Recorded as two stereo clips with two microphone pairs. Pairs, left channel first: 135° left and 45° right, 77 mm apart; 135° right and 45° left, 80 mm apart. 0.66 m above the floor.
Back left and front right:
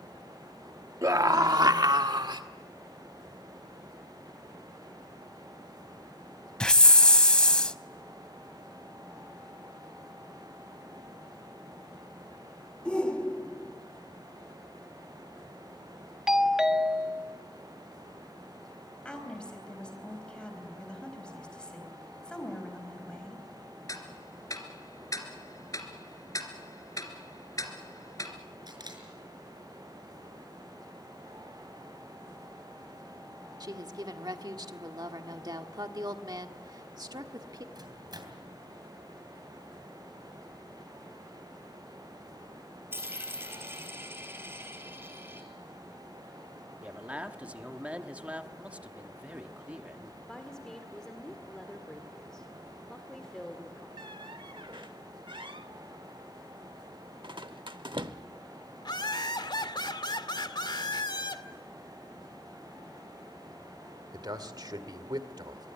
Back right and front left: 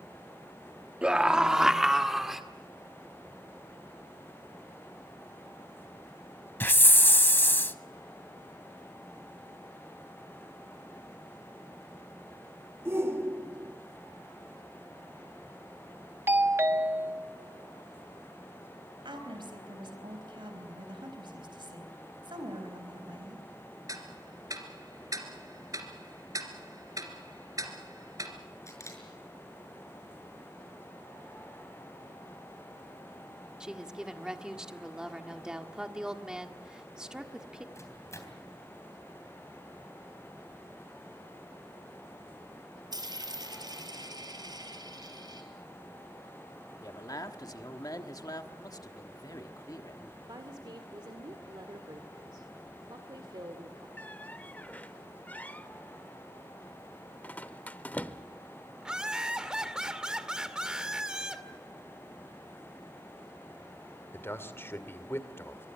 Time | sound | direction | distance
1.0 | a scream | 25° right | 1.0 m
6.6 | a hiss | 170° right | 0.5 m
12.8 | a shout | 70° left | 1.3 m
16.3 | a doorbell | 30° left | 1.2 m
19.1 | a woman speaking | 55° left | 4.5 m
23.9 | ticking | 90° left | 2.5 m
28.7 | a camera shutter | 80° right | 5 m
33.6 | a woman speaking | 30° right | 1.5 m
37.8 | a microwave | 80° right | 3 m
42.9 | a dropped coin | 15° left | 3 m
46.8 | a man speaking | 120° right | 1.1 m
50.2 | a woman speaking | 50° left | 1.9 m
54.0 | a squeak | 60° right | 0.8 m
58.8 | laughter | 125° left | 2 m
64.1 | a man speaking | 75° right | 1.9 m